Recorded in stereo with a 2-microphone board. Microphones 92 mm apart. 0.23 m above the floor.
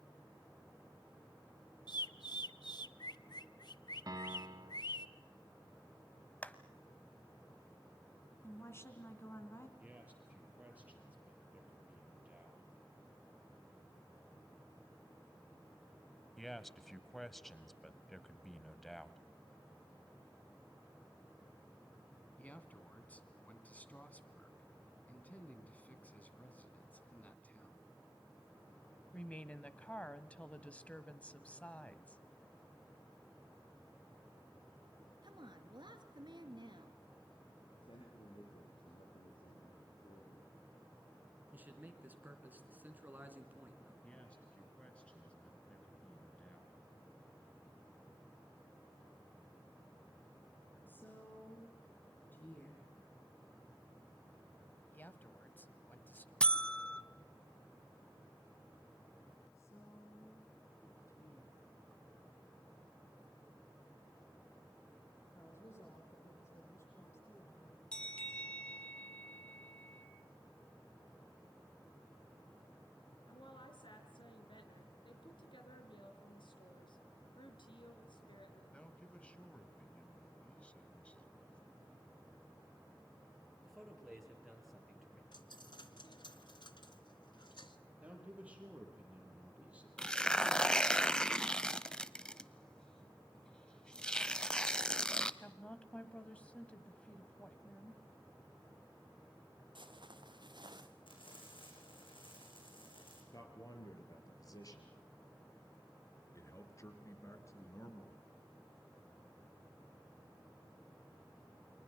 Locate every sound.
1.9 s a bird: 55° left (ahead or behind), 0.7 m
4.1 s a piano: 50° right (ahead or behind), 0.8 m
6.4 s a clap: 20° left (ahead or behind), 1.3 m
8.4 s a woman speaking: 30° left (ahead or behind), 3 m
9.8 s a man speaking: 20° right (ahead or behind), 6.5 m
16.4 s a man speaking: centre (ahead or behind), 1.3 m
22.4 s a man speaking: 15° left (ahead or behind), 2.0 m
29.1 s a woman speaking: 15° left (ahead or behind), 1.1 m
35.2 s a woman speaking: 60° right (ahead or behind), 3 m
37.8 s a man speaking: 70° left (ahead or behind), 5.5 m
41.5 s a man speaking: 20° right (ahead or behind), 3 m
44.0 s a man speaking: 15° left (ahead or behind), 2.5 m
50.9 s a woman speaking: 20° left (ahead or behind), 4 m
54.9 s a man speaking: 20° left (ahead or behind), 1.0 m
56.4 s a buzzer: 10° left (ahead or behind), 0.6 m
59.5 s a woman speaking: 35° left (ahead or behind), 2 m
65.3 s a woman speaking: 30° left (ahead or behind), 7 m
67.9 s a bell: 15° left (ahead or behind), 4 m
73.3 s a woman speaking: 70° left (ahead or behind), 4 m
78.7 s a man speaking: 15° left (ahead or behind), 1.2 m
83.7 s a man speaking: centre (ahead or behind), 4.5 m
85.3 s a dropped coin: 65° left (ahead or behind), 1.2 m
88.0 s a man speaking: 15° right (ahead or behind), 6 m
90.0 s tearing paper: 10° left (ahead or behind), 0.8 m
95.4 s a woman speaking: 15° left (ahead or behind), 1.7 m
99.8 s footsteps: 65° right (ahead or behind), 2.5 m; by 100.9 s 55° right (ahead or behind), 2 m
101.1 s frying: 80° left, 6.5 m
103.3 s a man speaking: 45° left (ahead or behind), 3.5 m
106.3 s a man speaking: 35° left (ahead or behind), 3.5 m